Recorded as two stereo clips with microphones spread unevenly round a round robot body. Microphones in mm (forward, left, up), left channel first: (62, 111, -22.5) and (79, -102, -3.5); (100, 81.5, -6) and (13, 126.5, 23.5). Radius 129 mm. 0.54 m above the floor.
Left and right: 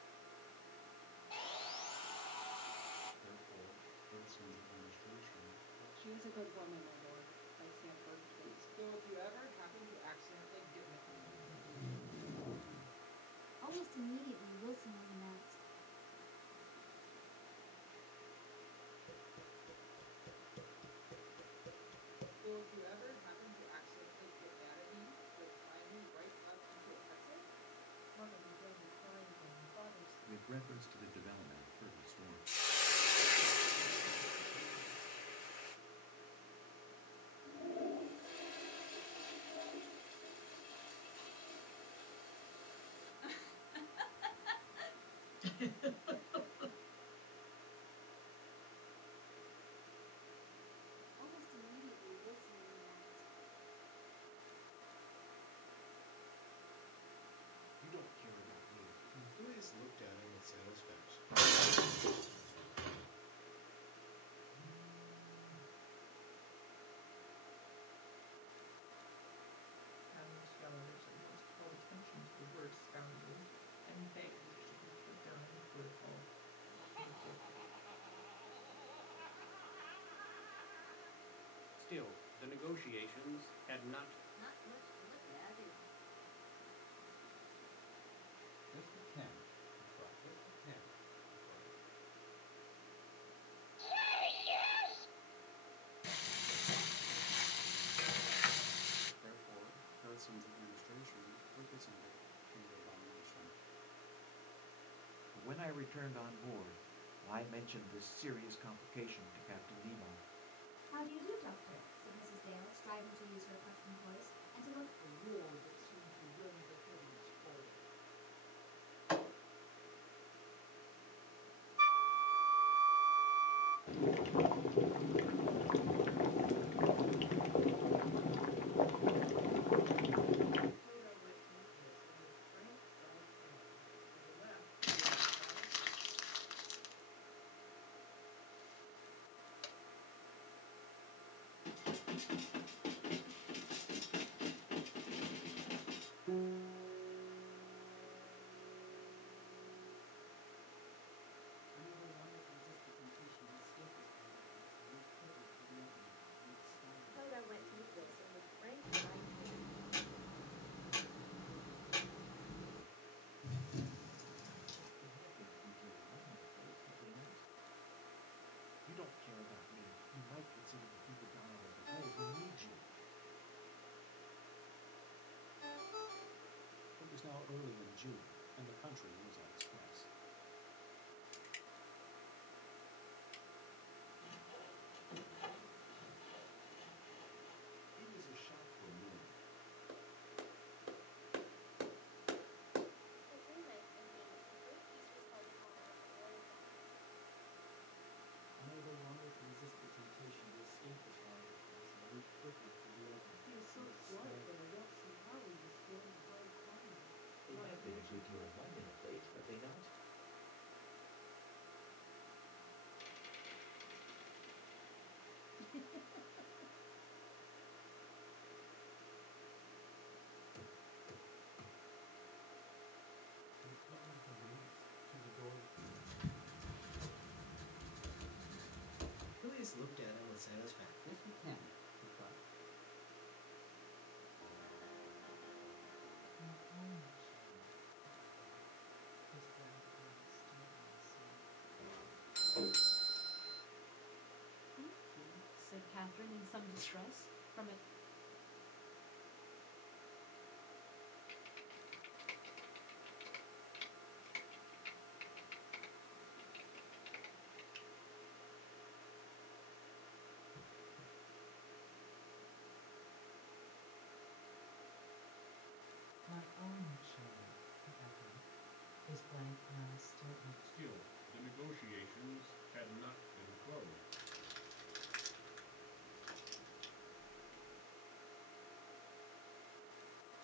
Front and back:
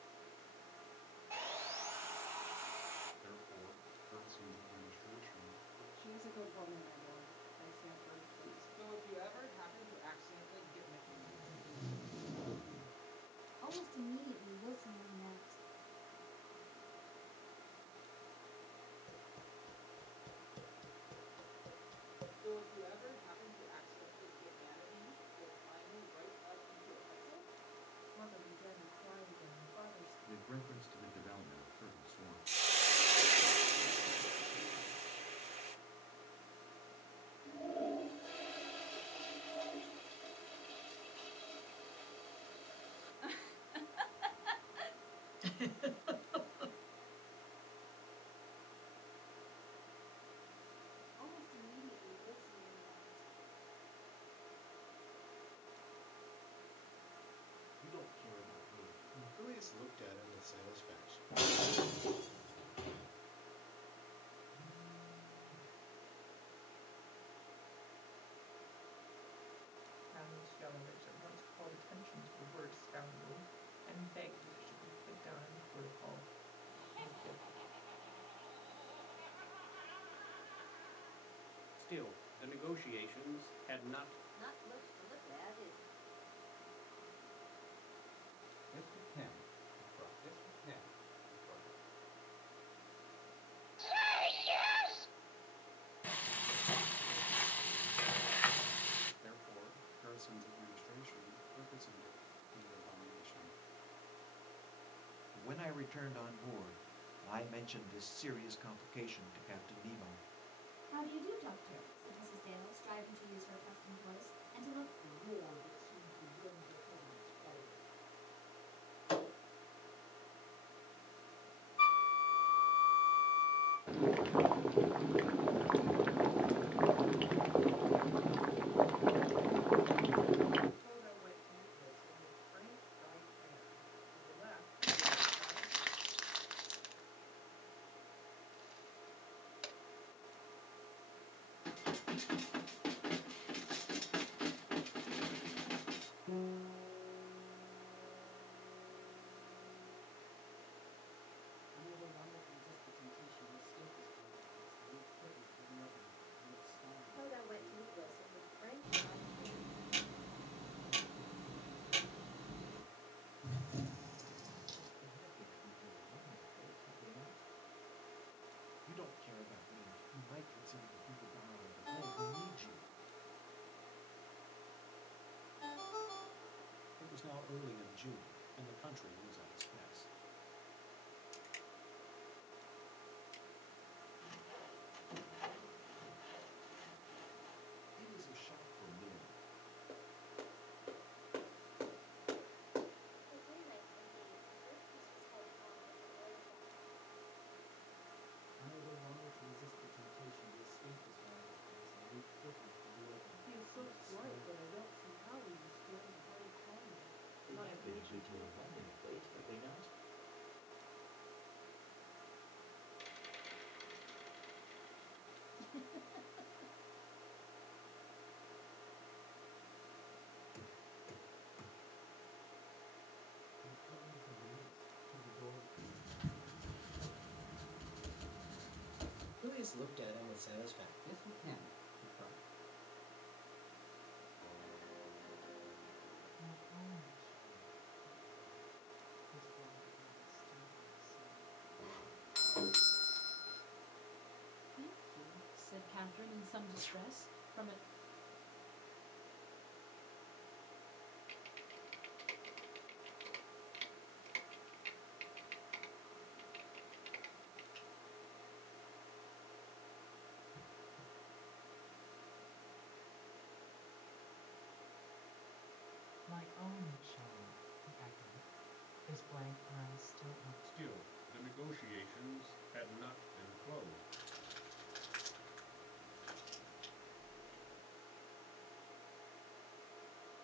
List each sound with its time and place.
1.3 s sawing: 80° left, 1.0 m
3.2 s a man speaking: 65° left, 1.5 m
6.0 s a woman speaking: 15° right, 0.9 m
8.8 s a woman speaking: 80° right, 1.1 m
11.1 s tape being pulled: 30° left, 0.6 m
13.6 s a woman speaking: 10° right, 1.9 m
19.1 s tapping: 155° left, 0.6 m
22.4 s a woman speaking: 120° right, 1.4 m
28.1 s a woman speaking: 30° left, 2 m
30.3 s a man speaking: 65° right, 0.8 m
32.5 s a hiss: 150° left, 0.8 m
37.4 s a toilet flushing: 50° left, 2.5 m
43.2 s a giggle: 65° left, 1.2 m
45.4 s a giggle: 70° left, 1.7 m
51.2 s a woman speaking: 75° right, 1.1 m
57.8 s a man speaking: 65° right, 1.0 m
59.4 s a man speaking: 50° left, 2.5 m
61.3 s breaking glass: 65° right, 0.7 m
64.5 s a phone buzzing: 50° left, 1.8 m
70.1 s a woman speaking: 60° left, 2 m
76.6 s laughter: 165° right, 1.6 m
81.8 s a man speaking: 20° left, 1.3 m
84.4 s a woman speaking: 65° left, 1.5 m
88.7 s a man speaking: 30° left, 2 m
90.2 s a man speaking: 60° left, 1.9 m
93.8 s a scream: 50° left, 0.8 m
96.0 s frying: 55° left, 0.6 m
99.2 s a man speaking: 20° right, 0.8 m
105.3 s a man speaking: 5° right, 0.7 m
110.9 s a woman speaking: 165° left, 2 m
115.0 s a woman speaking: 100° right, 1.5 m
119.1 s a thud: straight ahead, 1.7 m
121.8 s a flute: 10° right, 0.7 m
123.9 s boiling: 60° left, 0.6 m
130.8 s a woman speaking: 60° left, 2.5 m
134.8 s crumpling: 80° left, 0.9 m
141.7 s dishes clattering: 45° left, 1.1 m
146.3 s a piano: 170° left, 1.5 m
151.7 s a man speaking: 110° left, 1.5 m
157.1 s a woman speaking: 5° right, 1.6 m
158.8 s ticking: 165° left, 0.6 m
163.4 s running footsteps: 85° left, 1.5 m; by 164.9 s 125° left, 1.3 m
165.0 s a man speaking: 130° right, 0.9 m
168.9 s a man speaking: straight ahead, 0.7 m
171.8 s a ringtone: 50° left, 2.5 m
177.0 s a man speaking: 40° right, 0.6 m
179.6 s a crack: 15° left, 2.5 m
184.2 s sawing: 45° left, 1.3 m
188.0 s a man speaking: 25° left, 1.4 m
189.9 s a clap: 125° right, 1.4 m
193.3 s a woman speaking: 10° left, 2.5 m
198.6 s a man speaking: 140° right, 0.8 m
203.5 s a woman speaking: 60° left, 0.7 m
207.5 s a man speaking: 175° left, 1.6 m
213.0 s a rattle: 50° left, 2.5 m
215.6 s a giggle: 35° left, 1.9 m
220.6 s knocking: 25° left, 2 m
223.6 s a man speaking: 20° right, 1.4 m
225.8 s writing: 145° right, 1.5 m
229.4 s a man speaking: 120° left, 1.2 m
231.1 s a man speaking: 150° right, 0.9 m
234.4 s a piano: 15° left, 1.6 m
236.4 s a woman speaking: 5° left, 2.5 m
241.8 s a doorbell: 55° left, 3 m
244.8 s a woman speaking: 155° left, 0.6 m
246.8 s a gunshot: 70° left, 1.9 m
251.3 s typing on a keyboard: 160° left, 0.8 m
257.7 s a finger snap: 95° right, 1.3 m
260.6 s a squeak: 160° left, 1.6 m
266.3 s a woman speaking: 40° left, 2.5 m
270.6 s a man speaking: 55° left, 2.5 m
274.1 s crumpling: 110° right, 1.6 m